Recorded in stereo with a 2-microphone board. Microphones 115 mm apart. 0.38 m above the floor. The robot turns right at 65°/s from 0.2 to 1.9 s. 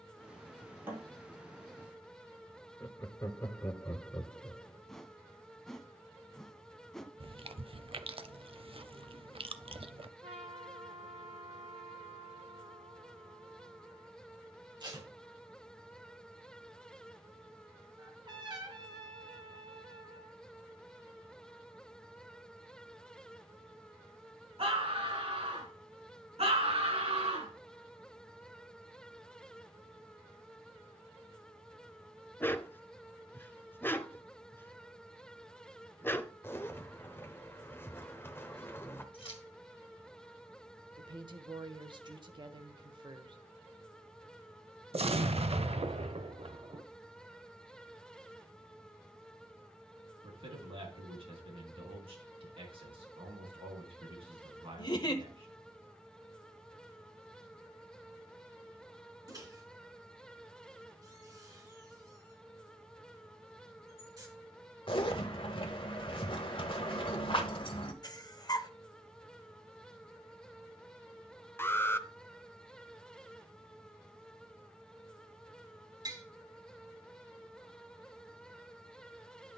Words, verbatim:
The painted warriors drew together and conferred. For a fit of laughter which has been indulged to excess almost always produces the violent reaction.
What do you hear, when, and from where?
0.9 s a thud: 15° right (ahead or behind), 2.5 m; by 1.1 s 30° right (ahead or behind), 2.5 m
2.8 s laughter: 25° left (ahead or behind), 0.9 m
4.9 s a whoosh: 5° left (ahead or behind), 0.7 m
7.2 s chewing: 50° right (ahead or behind), 0.5 m
10.2 s a trumpet: 65° right (ahead or behind), 1.6 m
14.8 s tape being pulled: 40° right (ahead or behind), 2.5 m
18.0 s a trumpet: 40° right (ahead or behind), 2.5 m
24.6 s a scream: 55° right (ahead or behind), 3.5 m
26.4 s a scream: 60° right (ahead or behind), 3 m
32.4 s a dog barking: 20° left (ahead or behind), 0.6 m
36.4 s a zipper: 20° left (ahead or behind), 1.0 m
39.1 s keys jangling: 50° left (ahead or behind), 1.7 m
41.0 s a woman speaking: 40° right (ahead or behind), 1.0 m
44.9 s an explosion: 60° right (ahead or behind), 0.7 m
50.2 s a man speaking: 50° right (ahead or behind), 4 m
54.8 s a giggle: 40° left (ahead or behind), 1.1 m
59.3 s a microwave: 35° right (ahead or behind), 3 m
64.9 s a zipper: 50° left (ahead or behind), 1.2 m
68.0 s breathing: 35° left (ahead or behind), 0.8 m
71.6 s an alarm: 20° left (ahead or behind), 0.6 m
76.0 s tapping: 35° right (ahead or behind), 1.8 m